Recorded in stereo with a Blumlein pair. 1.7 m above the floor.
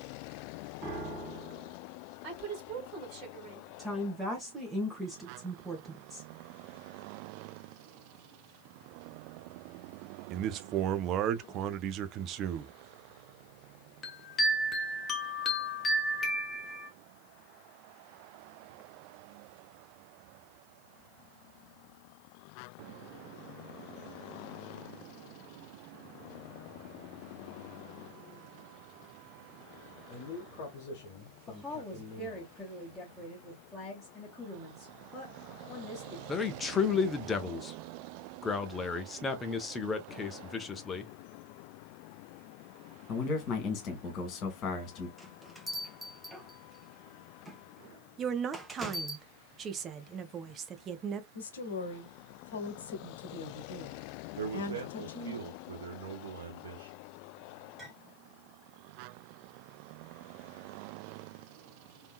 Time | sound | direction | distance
0.8 | a piano | 30° right | 1.2 m
2.2 | a woman speaking | 35° right | 1.9 m
3.8 | a woman speaking | 10° right | 1.1 m
10.3 | a man speaking | 35° right | 0.5 m
14.0 | a chime | 20° left | 0.9 m
30.1 | a man speaking | 45° left | 1.0 m
31.5 | a woman speaking | 5° left | 1.6 m
36.3 | a man speaking | 15° left | 0.6 m
43.1 | a man speaking | 35° left | 1.6 m
45.2 | a bell | 5° right | 0.7 m
48.2 | a woman speaking | 25° right | 0.6 m
51.4 | a woman speaking | 65° left | 0.9 m
54.4 | a man speaking | 65° right | 0.6 m
57.8 | a clink | 5° right | 1.8 m